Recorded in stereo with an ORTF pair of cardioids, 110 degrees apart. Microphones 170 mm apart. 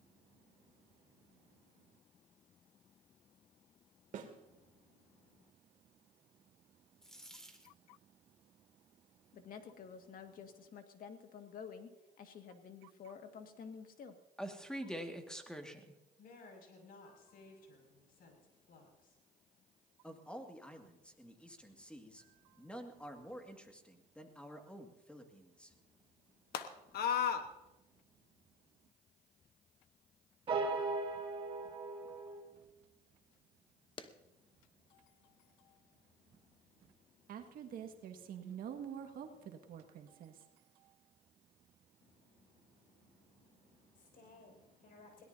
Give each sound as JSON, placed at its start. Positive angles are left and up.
{"t": 4.1, "sound": "a snare drum", "azimuth_deg": -50, "distance_m": 2.5}
{"t": 7.0, "sound": "a dropped coin", "azimuth_deg": 5, "distance_m": 2.0}
{"t": 9.3, "sound": "a woman speaking", "azimuth_deg": 55, "distance_m": 1.9}
{"t": 14.4, "sound": "a woman speaking", "azimuth_deg": 5, "distance_m": 1.9}
{"t": 16.2, "sound": "a woman speaking", "azimuth_deg": 60, "distance_m": 6.0}
{"t": 20.0, "sound": "a man speaking", "azimuth_deg": 5, "distance_m": 2.0}
{"t": 26.5, "sound": "a scream", "azimuth_deg": 70, "distance_m": 1.3}
{"t": 30.5, "sound": "a piano", "azimuth_deg": -35, "distance_m": 4.5}
{"t": 34.0, "sound": "a clap", "azimuth_deg": 30, "distance_m": 1.0}
{"t": 37.3, "sound": "a woman speaking", "azimuth_deg": -60, "distance_m": 1.7}
{"t": 44.0, "sound": "a woman speaking", "azimuth_deg": 60, "distance_m": 5.5}